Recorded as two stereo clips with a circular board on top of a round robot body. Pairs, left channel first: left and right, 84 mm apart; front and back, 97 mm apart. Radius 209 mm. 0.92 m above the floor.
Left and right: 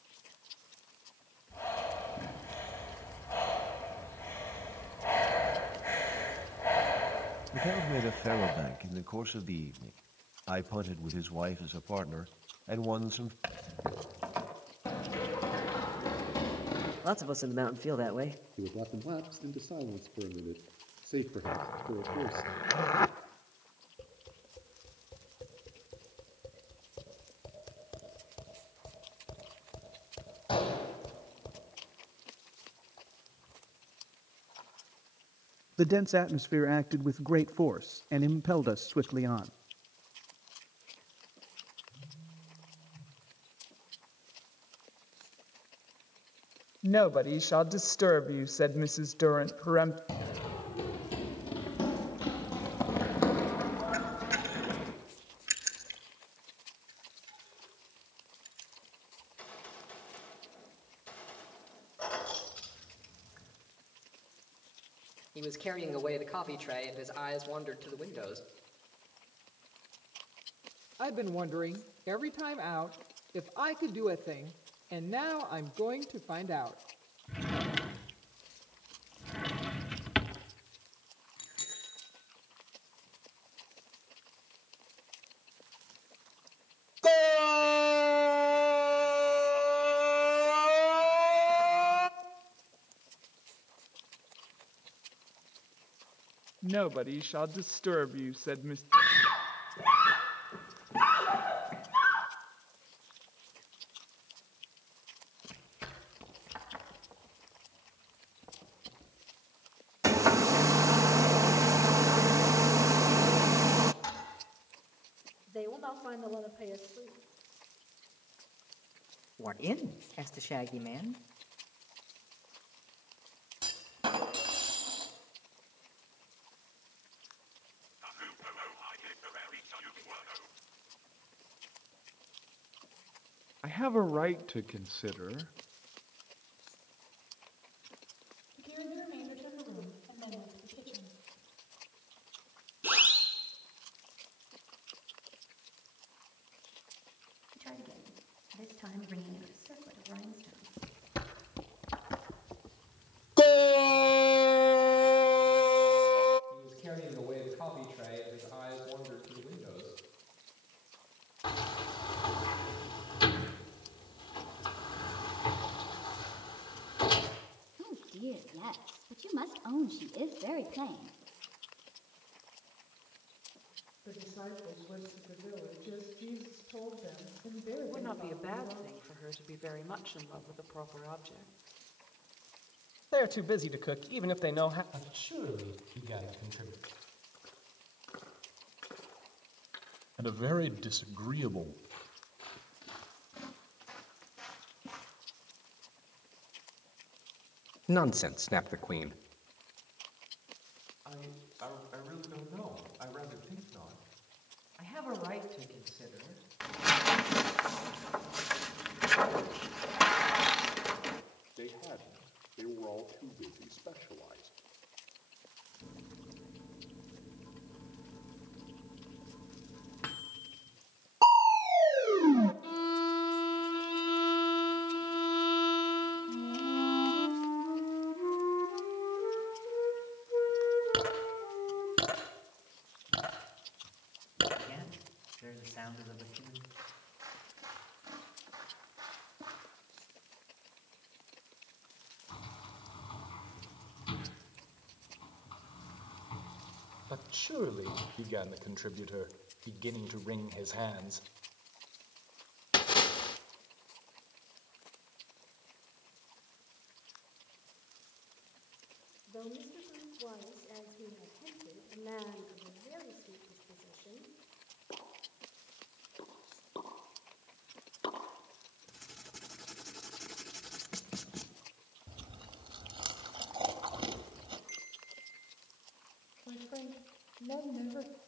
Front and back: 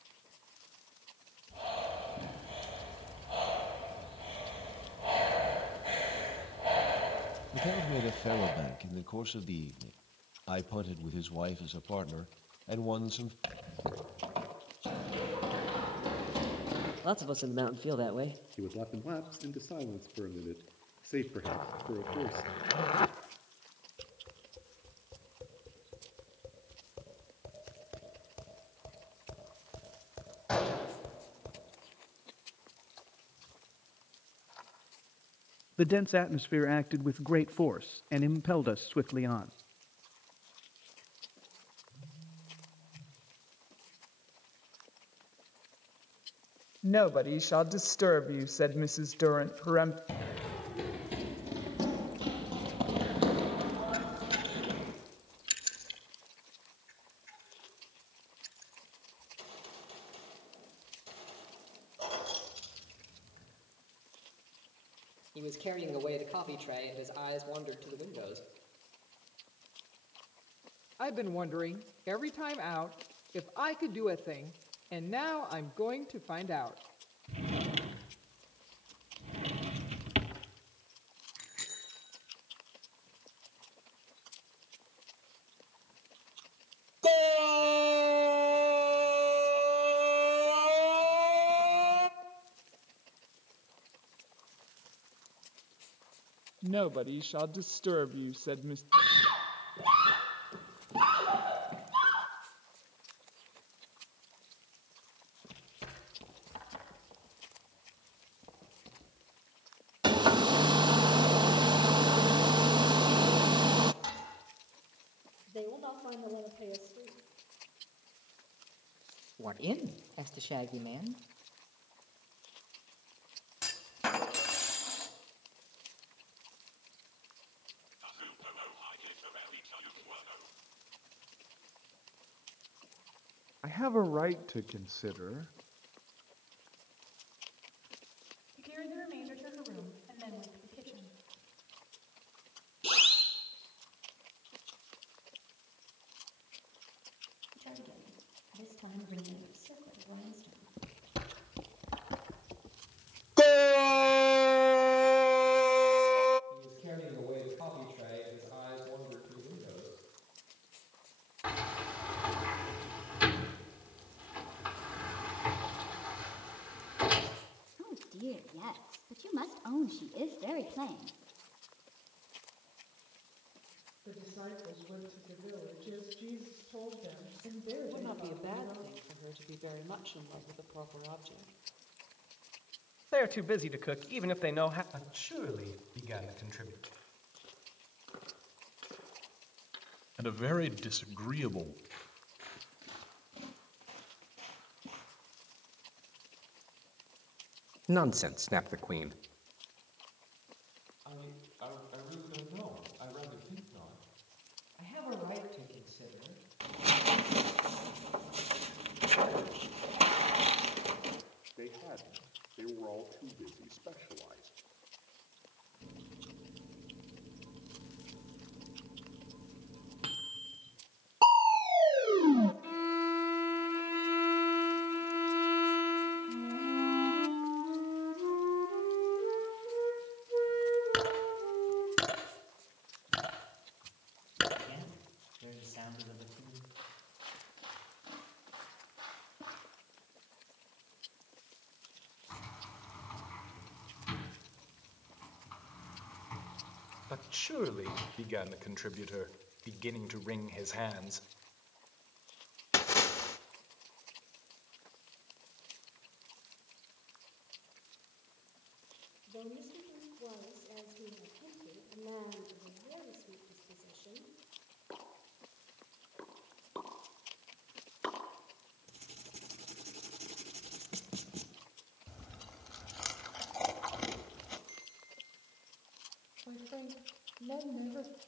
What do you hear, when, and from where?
1.5 s breathing: 150° left, 7 m
7.5 s a man speaking: 25° right, 0.7 m
13.4 s a toilet flushing: 155° right, 2.5 m
14.8 s running footsteps: 140° left, 5 m; by 16.9 s 130° left, 5 m
17.0 s a man speaking: 145° right, 1.0 m
18.6 s a man speaking: 75° right, 2.5 m
21.4 s a zipper: 40° left, 0.5 m
24.0 s tapping: 110° left, 5 m
30.5 s a gunshot: 85° left, 8 m
35.8 s a man speaking: 65° right, 0.5 m
41.9 s a phone buzzing: 145° right, 6 m
46.8 s a woman speaking: 50° left, 1.0 m
50.1 s running footsteps: 70° left, 1.3 m; by 54.9 s 155° left, 3.5 m
53.9 s a camera shutter: 145° right, 3.5 m
56.9 s a camera shutter: 115° right, 5.5 m
59.2 s a gunshot: 160° left, 6.5 m
62.0 s keys jangling: 165° left, 4.5 m
65.3 s a man speaking: 175° left, 3.5 m
71.0 s a woman speaking: 80° right, 0.8 m
77.3 s a drawer: 175° left, 1.1 m
81.4 s a bicycle bell: 90° left, 6.5 m
87.0 s a shout: 175° left, 1.2 m
96.6 s a woman speaking: 160° right, 0.7 m
98.9 s a scream: 155° left, 1.2 m
105.4 s footsteps: 165° right, 7 m; by 109.1 s 145° right, 6.5 m
110.0 s a hair dryer: 140° right, 0.7 m
114.0 s dishes clattering: 135° left, 4 m
115.5 s a woman speaking: 170° right, 4.5 m
119.4 s a man speaking: 145° left, 1.7 m
123.6 s a clunk: 95° right, 3.5 m
128.0 s whispering: 150° right, 1.7 m
133.6 s a man speaking: 155° right, 1.0 m
138.6 s a woman speaking: 100° left, 9.5 m
142.8 s a siren: 160° right, 9 m
147.6 s a woman speaking: 165° right, 8 m
150.8 s footsteps: 140° left, 1.9 m; by 154.4 s 35° right, 1.0 m
153.4 s a shout: 85° left, 0.7 m
156.5 s a man speaking: 175° left, 8.5 m
161.4 s a sliding door: 105° left, 3 m
167.8 s a woman speaking: 120° right, 2 m
174.1 s a woman speaking: 140° left, 6 m
177.8 s a woman speaking: 165° left, 4 m
183.1 s a man speaking: 75° left, 1.5 m
184.9 s a man speaking: 95° right, 4.5 m
186.8 s chopping: 145° left, 8.5 m
190.2 s a man speaking: 80° right, 1.5 m
191.8 s footsteps: 90° left, 1.2 m; by 195.1 s straight behind, 1.7 m
197.9 s a man speaking: 130° left, 1.1 m
201.1 s a man speaking: 155° right, 8.5 m
204.8 s a man speaking: 170° right, 6 m
206.6 s tearing paper: straight behind, 1.4 m
211.6 s a man speaking: 125° left, 3.5 m
215.8 s a microwave: 155° left, 1.1 m
221.2 s crushing: 135° right, 0.8 m
222.6 s a violin: 115° left, 2 m
226.3 s a flute: 135° left, 4.5 m
230.9 s a clunk: 95° right, 8.5 m
234.6 s a man speaking: 155° left, 7 m
236.7 s footsteps: 140° right, 7 m; by 239.7 s 130° right, 6 m
242.3 s a sliding door: 85° left, 3 m
247.1 s a man speaking: 95° right, 1.9 m
252.7 s a splash: 65° left, 0.7 m
259.3 s a woman speaking: 155° left, 5.5 m
264.9 s a pop: 85° left, 5.5 m
268.9 s writing: straight behind, 1.4 m
272.1 s chewing: 85° right, 2 m
274.7 s a bell: 140° right, 4.5 m
276.5 s a woman speaking: 130° left, 6.5 m